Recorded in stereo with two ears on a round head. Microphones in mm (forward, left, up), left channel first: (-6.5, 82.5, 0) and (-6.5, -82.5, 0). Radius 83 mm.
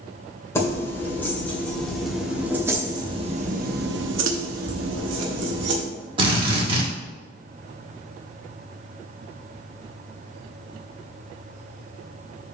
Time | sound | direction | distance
0.6 | keys jangling | 15° left (ahead or behind) | 2 m
6.2 | a drill | 25° right (ahead or behind) | 1.6 m